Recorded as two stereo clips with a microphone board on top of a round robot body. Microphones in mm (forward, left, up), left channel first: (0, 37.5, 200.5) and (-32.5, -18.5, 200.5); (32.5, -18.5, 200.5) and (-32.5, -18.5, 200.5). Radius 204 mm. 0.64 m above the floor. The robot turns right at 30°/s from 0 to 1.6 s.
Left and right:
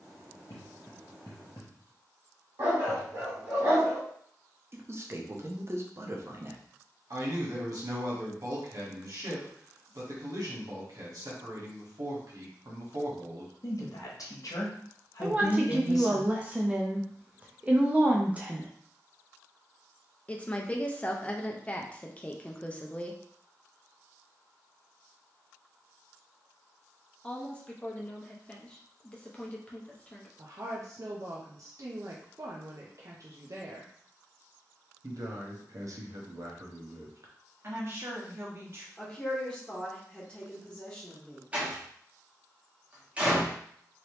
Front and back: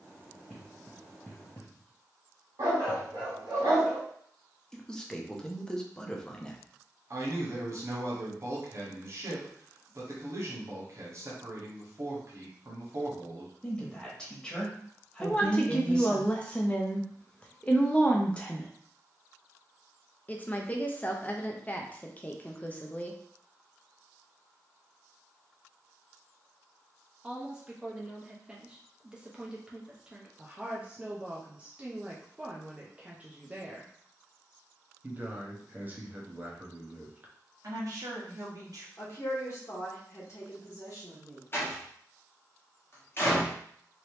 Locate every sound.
0.5 s footsteps: 95° left, 0.9 m; by 3.3 s 25° right, 1.2 m
2.6 s a dog barking: 155° right, 1.6 m
4.7 s a man speaking: 80° right, 0.9 m
7.1 s a man speaking: 140° right, 1.6 m
13.6 s a woman speaking: 75° left, 1.2 m
15.2 s a woman speaking: 65° right, 0.7 m
20.3 s a woman speaking: 20° left, 0.8 m
27.2 s a woman speaking: 115° left, 1.1 m
30.4 s a woman speaking: 115° right, 0.8 m
35.0 s a man speaking: 125° right, 1.3 m
37.6 s a woman speaking: 165° right, 1.5 m
39.0 s a woman speaking: 5° right, 1.4 m
41.5 s a door slam: 55° right, 1.2 m